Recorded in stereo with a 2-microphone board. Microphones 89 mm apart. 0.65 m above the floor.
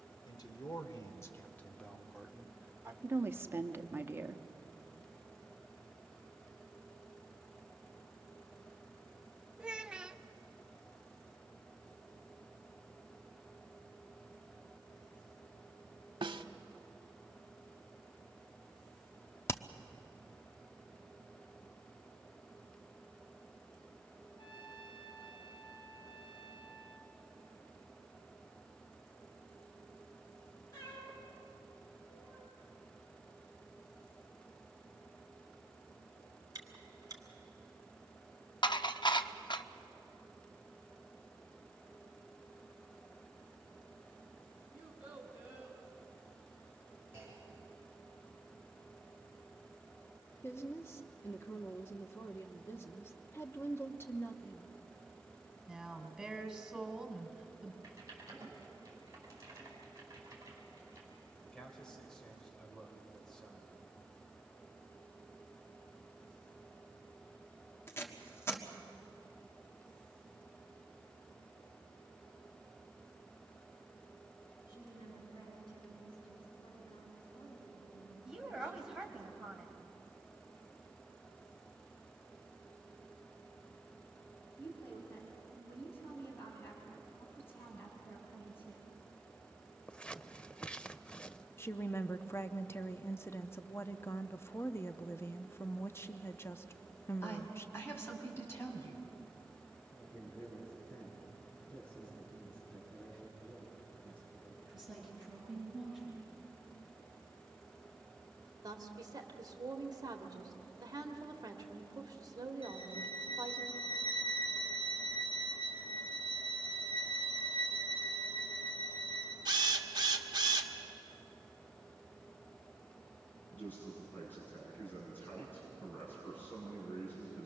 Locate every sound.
0.2 s a man speaking: 55° left (ahead or behind), 2 m; by 2.9 s 30° right (ahead or behind), 1.6 m
3.0 s a woman speaking: 25° right (ahead or behind), 0.8 m
9.6 s a child speaking: 10° right (ahead or behind), 0.8 m
16.2 s a snare drum: 70° right (ahead or behind), 1.0 m
19.5 s hammering: 30° left (ahead or behind), 0.7 m
24.4 s a trumpet: 65° left (ahead or behind), 3 m
30.7 s a cat meowing: 35° left (ahead or behind), 8.5 m
36.5 s chewing: 40° right (ahead or behind), 2.5 m
38.6 s dishes clattering: 60° left (ahead or behind), 0.6 m
44.7 s a child speaking: 20° right (ahead or behind), 4.5 m
47.1 s a clunk: 30° right (ahead or behind), 9.5 m
50.4 s a woman speaking: 25° left (ahead or behind), 0.9 m
55.7 s a woman speaking: centre (ahead or behind), 1.8 m
57.8 s typing on a keyboard: 35° right (ahead or behind), 5 m
61.4 s a man speaking: 5° left (ahead or behind), 3 m
67.9 s tape being pulled: 30° left (ahead or behind), 1.5 m
74.7 s a woman speaking: 55° left (ahead or behind), 10 m
78.2 s a woman speaking: 10° right (ahead or behind), 3 m
84.6 s a woman speaking: 25° left (ahead or behind), 4 m
89.9 s scissors: 10° left (ahead or behind), 0.5 m
91.6 s a woman speaking: 30° left (ahead or behind), 0.7 m
97.2 s a woman speaking: 30° left (ahead or behind), 3.5 m
99.9 s a man speaking: 15° left (ahead or behind), 9 m
104.7 s a woman speaking: 5° right (ahead or behind), 10 m
108.6 s a woman speaking: 45° right (ahead or behind), 1.9 m
112.6 s a violin: 65° left (ahead or behind), 3.5 m
119.5 s a drill: 50° right (ahead or behind), 1.3 m
123.5 s a man speaking: 20° left (ahead or behind), 7 m